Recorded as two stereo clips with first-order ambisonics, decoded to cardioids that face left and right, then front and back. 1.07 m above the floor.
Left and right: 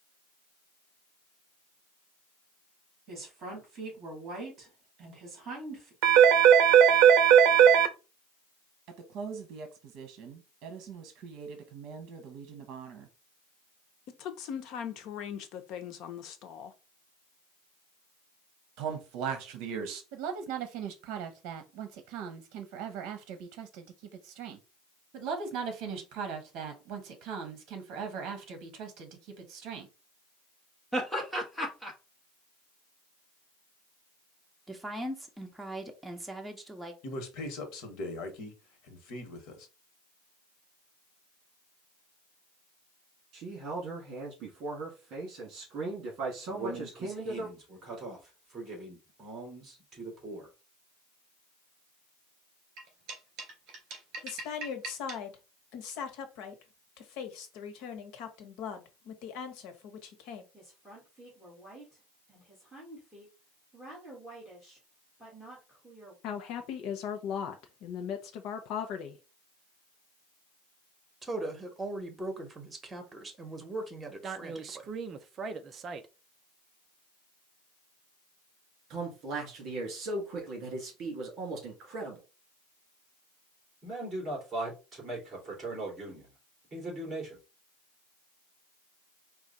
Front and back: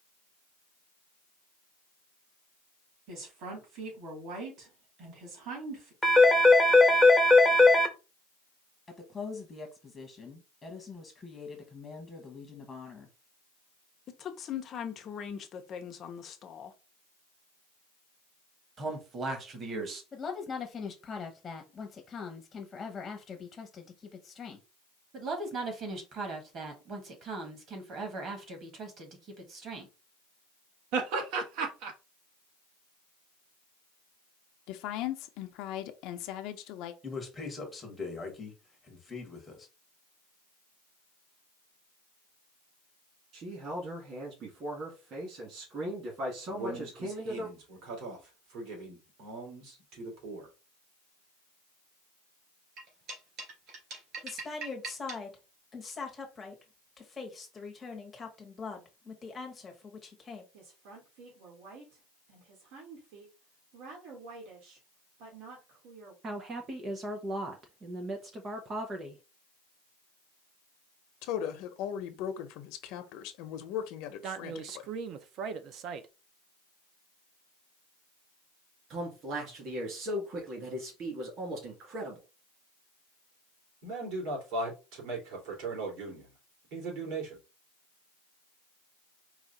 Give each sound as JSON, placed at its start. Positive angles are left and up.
{"t": 3.1, "sound": "a woman speaking", "azimuth_deg": -145, "distance_m": 3.0}
{"t": 6.0, "sound": "a phone ringing", "azimuth_deg": -90, "distance_m": 0.6}
{"t": 8.9, "sound": "a woman speaking", "azimuth_deg": -80, "distance_m": 0.9}
{"t": 14.1, "sound": "a woman speaking", "azimuth_deg": 60, "distance_m": 0.8}
{"t": 18.8, "sound": "a man speaking", "azimuth_deg": -115, "distance_m": 1.0}
{"t": 20.1, "sound": "a woman speaking", "azimuth_deg": -75, "distance_m": 0.7}
{"t": 25.1, "sound": "a woman speaking", "azimuth_deg": -130, "distance_m": 1.4}
{"t": 30.9, "sound": "laughter", "azimuth_deg": 180, "distance_m": 1.4}
{"t": 34.7, "sound": "a woman speaking", "azimuth_deg": -5, "distance_m": 0.6}
{"t": 37.0, "sound": "a man speaking", "azimuth_deg": 85, "distance_m": 1.4}
{"t": 43.3, "sound": "a man speaking", "azimuth_deg": -130, "distance_m": 1.9}
{"t": 46.5, "sound": "a man speaking", "azimuth_deg": -160, "distance_m": 2.5}
{"t": 52.8, "sound": "cutlery clinking", "azimuth_deg": -130, "distance_m": 2.0}
{"t": 54.2, "sound": "a woman speaking", "azimuth_deg": 75, "distance_m": 1.2}
{"t": 60.5, "sound": "a woman speaking", "azimuth_deg": 175, "distance_m": 1.8}
{"t": 66.2, "sound": "a woman speaking", "azimuth_deg": 115, "distance_m": 0.6}
{"t": 71.2, "sound": "a woman speaking", "azimuth_deg": -15, "distance_m": 0.8}
{"t": 74.2, "sound": "a man speaking", "azimuth_deg": -145, "distance_m": 0.5}
{"t": 78.9, "sound": "a man speaking", "azimuth_deg": -135, "distance_m": 2.0}
{"t": 83.8, "sound": "a man speaking", "azimuth_deg": -160, "distance_m": 3.0}